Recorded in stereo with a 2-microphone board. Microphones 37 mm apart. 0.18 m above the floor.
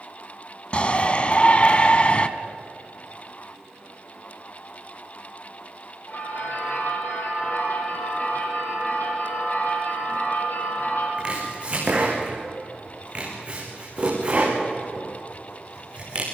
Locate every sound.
0.7 s a shout: 35° left (ahead or behind), 1.2 m
6.1 s a bell: 70° left (ahead or behind), 6 m
11.2 s chopping: 35° right (ahead or behind), 5 m